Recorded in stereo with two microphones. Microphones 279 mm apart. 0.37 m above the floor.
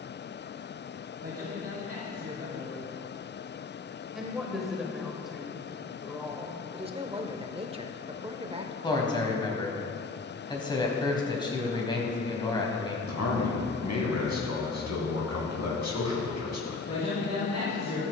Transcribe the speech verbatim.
And what does it amount to for all? It is no wonder that nature, the point of action... Florence, I remember, had said at first that she would remain with Leonora for me. Karma may rest on a still more complex social adjustment.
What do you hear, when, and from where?
1.2 s a man speaking: 30° right (ahead or behind), 2.5 m
4.2 s a woman speaking: centre (ahead or behind), 1.3 m
6.7 s a man speaking: 20° right (ahead or behind), 0.9 m
8.8 s a man speaking: 15° left (ahead or behind), 2 m
13.1 s a man speaking: 70° left (ahead or behind), 3.5 m
16.9 s a man speaking: 60° left (ahead or behind), 3.5 m